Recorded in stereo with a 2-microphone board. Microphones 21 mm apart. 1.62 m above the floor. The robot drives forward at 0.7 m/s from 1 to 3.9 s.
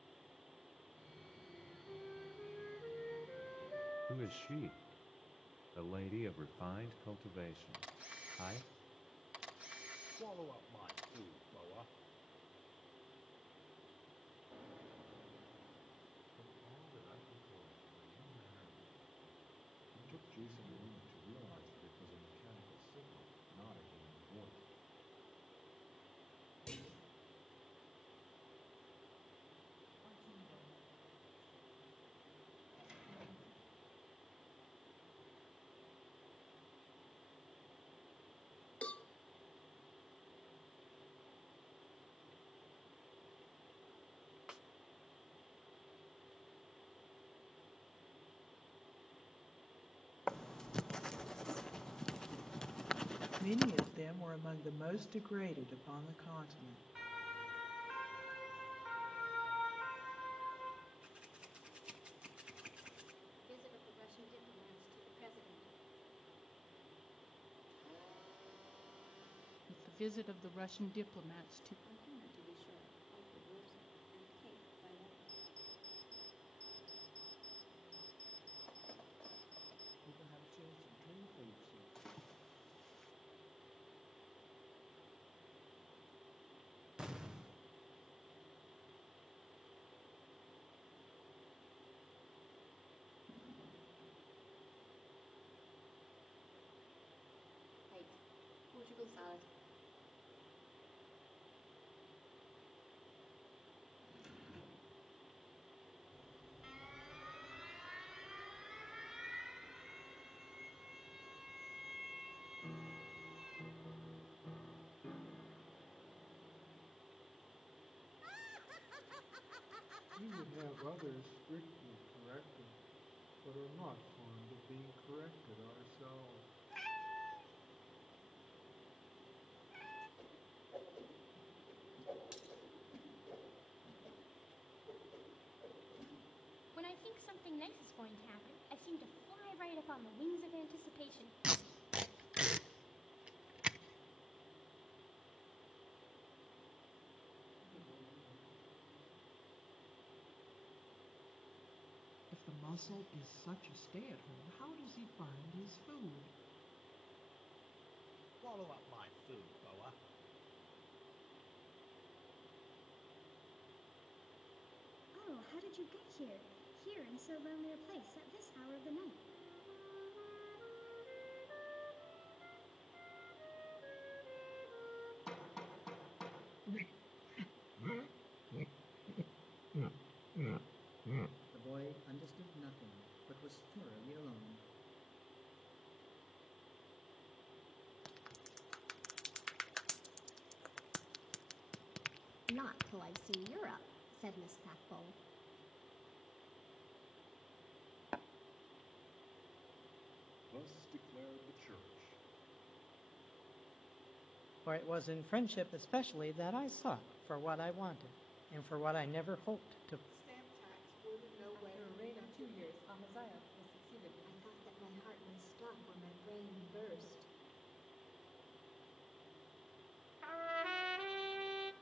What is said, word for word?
Who is she? A lady of refined cultivation. Height? Swallow up my food, Boa. From all that I recall, the young man earned. It took Jason a moment to realize that it was a mechanical signal, not a human voice. Many of them were among the most degraded upon the continent. Visit of the Russian diplomats to the President. With the visit of the Russian diplomats to... On here, to be sure, Uncle Wilson and Kate by letter. Hope you have a chance to dream for yourself. Portugal salad. You would have others strictly corrected, but are not fond of being corrected ourselves. When I think something nice is going to happen, I seem to fly right up on the wings of anticipation. If the muscle is such a stay-at-home, how does he find his food? Swallow up my food, Boa. Oh, how did you get here? Here in so lonely a place at this hour of the night. The boy understood nothing, but was thoroughly alone. Not till I've seen Europe, said Miss Stackpole. Thus declared the church. For it was in friendship especially that I sought for what I wanted, and for what I never hoped to. The stamp tax would in no way. After a reign of two years, Amaziah was succeeded. I thought that my heart would stop where my brain burst.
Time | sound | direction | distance
1.5 | a flute | 5° left (ahead or behind) | 2 m
4.1 | a man speaking | 25° right (ahead or behind) | 0.7 m
7.7 | a camera shutter | 80° right | 2.5 m
10.2 | a man speaking | 30° left (ahead or behind) | 0.7 m
14.5 | an explosion | 75° right (ahead or behind) | 3.5 m
16.4 | a man speaking | 75° right (ahead or behind) | 4.5 m
19.9 | a man speaking | 70° right (ahead or behind) | 3 m
26.7 | a clunk | 30° left (ahead or behind) | 6.5 m
30.0 | a woman speaking | 70° right (ahead or behind) | 9.5 m
32.7 | a drawer | 40° right (ahead or behind) | 4 m
38.8 | a cowbell | 85° left | 0.6 m
44.5 | a snare drum | 40° right (ahead or behind) | 1.2 m
50.3 | writing | 25° left (ahead or behind) | 0.5 m
53.4 | a woman speaking | 40° right (ahead or behind) | 1.9 m
57.0 | a siren | 25° right (ahead or behind) | 5.5 m
61.0 | scissors | 60° right (ahead or behind) | 2 m
63.2 | a woman speaking | 70° right (ahead or behind) | 4.5 m
67.7 | a blender | 65° right (ahead or behind) | 5 m
69.7 | a woman speaking | 35° left (ahead or behind) | 0.6 m
71.8 | a woman speaking | 15° right (ahead or behind) | 3.5 m
75.3 | an alarm clock | 50° left (ahead or behind) | 1.5 m
80.0 | a man speaking | 25° right (ahead or behind) | 1.6 m
82.0 | a splash | 20° left (ahead or behind) | 1.3 m
87.0 | an explosion | 40° right (ahead or behind) | 0.6 m
93.3 | a drawer | 50° right (ahead or behind) | 5 m
97.9 | a woman speaking | 85° right | 4.5 m
104.0 | a drawer | 30° right (ahead or behind) | 7.5 m
106.1 | an alarm | 30° right (ahead or behind) | 10 m
112.6 | a piano | 45° left (ahead or behind) | 1.0 m
118.2 | laughter | 35° right (ahead or behind) | 0.8 m
120.2 | a man speaking | 85° right | 2.5 m
126.7 | a cat meowing | 10° left (ahead or behind) | 1.0 m
130.2 | a whoosh | 35° right (ahead or behind) | 8.5 m
136.8 | a woman speaking | 85° left | 1.2 m
141.4 | tape being pulled | 50° right (ahead or behind) | 0.8 m
147.6 | a man speaking | 10° left (ahead or behind) | 5.5 m
152.3 | a woman speaking | 70° left (ahead or behind) | 1.8 m
158.4 | a man speaking | 30° right (ahead or behind) | 1.6 m
165.1 | a woman speaking | 10° right (ahead or behind) | 3 m
169.2 | a flute | 65° right (ahead or behind) | 3 m
175.3 | hammering | 5° left (ahead or behind) | 8 m
176.7 | a squeak | 5° left (ahead or behind) | 0.6 m
181.5 | a man speaking | 5° right (ahead or behind) | 2.5 m
188.1 | a crack | 15° left (ahead or behind) | 0.9 m
192.5 | a woman speaking | 45° right (ahead or behind) | 1.6 m
198.1 | tapping | 60° right (ahead or behind) | 0.5 m
200.5 | a man speaking | 45° right (ahead or behind) | 3.5 m
204.7 | a man speaking | 85° left | 0.7 m
210.1 | a woman speaking | 65° right (ahead or behind) | 6 m
211.5 | a woman speaking | 30° right (ahead or behind) | 3 m
214.2 | a woman speaking | 5° left (ahead or behind) | 5.5 m
220.2 | a trumpet | 45° right (ahead or behind) | 1.9 m